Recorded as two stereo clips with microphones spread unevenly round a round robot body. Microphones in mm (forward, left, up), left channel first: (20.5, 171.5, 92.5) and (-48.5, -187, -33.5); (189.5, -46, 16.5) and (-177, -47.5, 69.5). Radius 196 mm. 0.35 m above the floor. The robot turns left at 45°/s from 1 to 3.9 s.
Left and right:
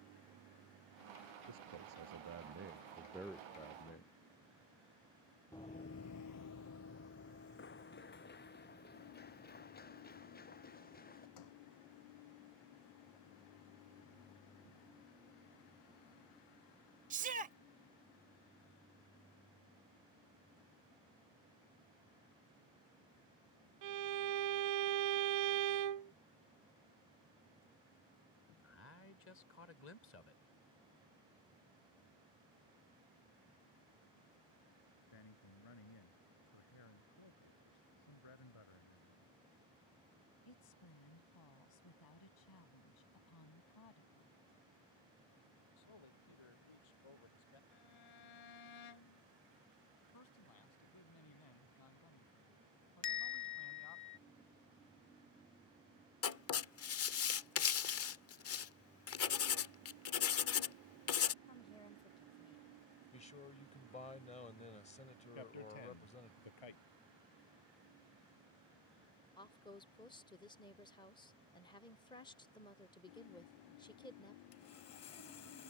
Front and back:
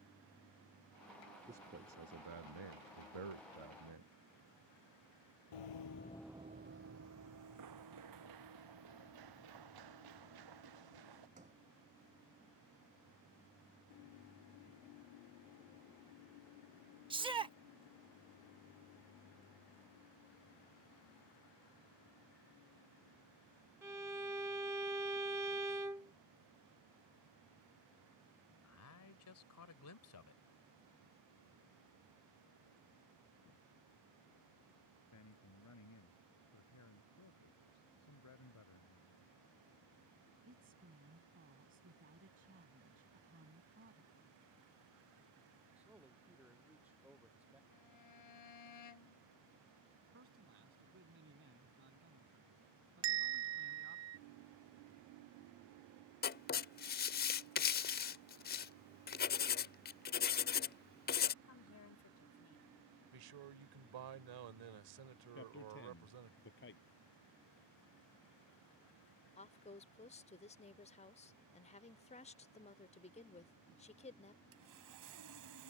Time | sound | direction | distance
1.5 | a man speaking | 110° right | ?
5.5 | running footsteps | 10° left | ?
11.4 | a sliding door | 105° left | ?
17.1 | a shout | 100° right | ?
23.8 | a violin | 100° right | ?
28.6 | a man speaking | 15° left | ?
35.1 | a man speaking | 50° left | ?
40.5 | a woman speaking | 120° left | ?
45.8 | a man speaking | 95° left | ?
47.7 | a violin | 40° left | ?
50.1 | a man speaking | 120° left | ?
53.0 | a bell | 130° left | ?
56.2 | writing | 20° left | ?
61.4 | a woman speaking | 15° right | ?
63.1 | a man speaking | 165° left | ?
65.3 | a man speaking | 65° left | ?
69.4 | a woman speaking | 25° right | ?
74.5 | sawing | 135° left | ?